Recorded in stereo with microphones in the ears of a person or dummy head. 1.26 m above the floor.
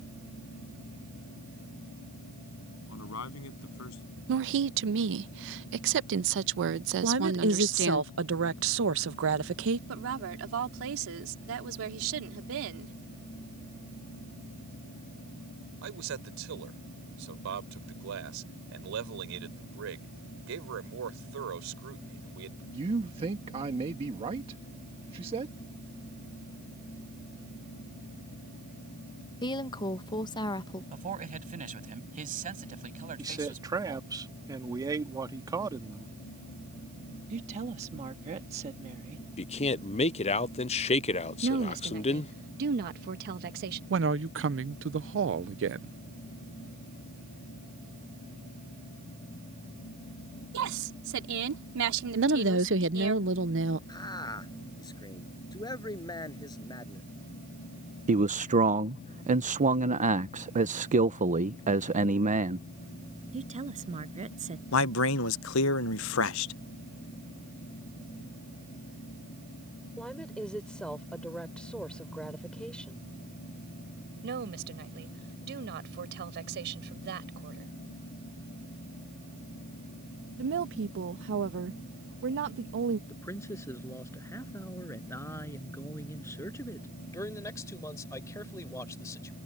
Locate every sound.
2.9 s a man speaking: 75° left (ahead or behind)
4.3 s a woman speaking: 70° right (ahead or behind)
7.0 s a woman speaking: 65° right (ahead or behind)
9.9 s a woman speaking: 80° right
15.8 s a man speaking: 70° right (ahead or behind)
22.7 s a man speaking: 35° right (ahead or behind)
29.4 s a woman speaking: 25° left (ahead or behind)
30.9 s a man speaking: 40° right (ahead or behind)
33.2 s a man speaking: 15° right (ahead or behind)
37.3 s a woman speaking: 40° right (ahead or behind)
39.4 s a man speaking: 30° left (ahead or behind)
41.4 s a woman speaking: 55° right (ahead or behind)
43.9 s a man speaking: 55° right (ahead or behind)
50.5 s a woman speaking: 75° right (ahead or behind)
52.1 s a woman speaking: 60° right (ahead or behind)
53.9 s a man speaking: 25° left (ahead or behind)
58.1 s a man speaking: 35° right (ahead or behind)
63.3 s a woman speaking: 35° right (ahead or behind)
64.7 s a man speaking: 70° left (ahead or behind)
70.0 s a woman speaking: 10° left (ahead or behind)
74.2 s a woman speaking: 60° right (ahead or behind)
80.4 s a woman speaking: 60° right (ahead or behind)
83.1 s a man speaking: 20° left (ahead or behind)
87.1 s a man speaking: 15° left (ahead or behind)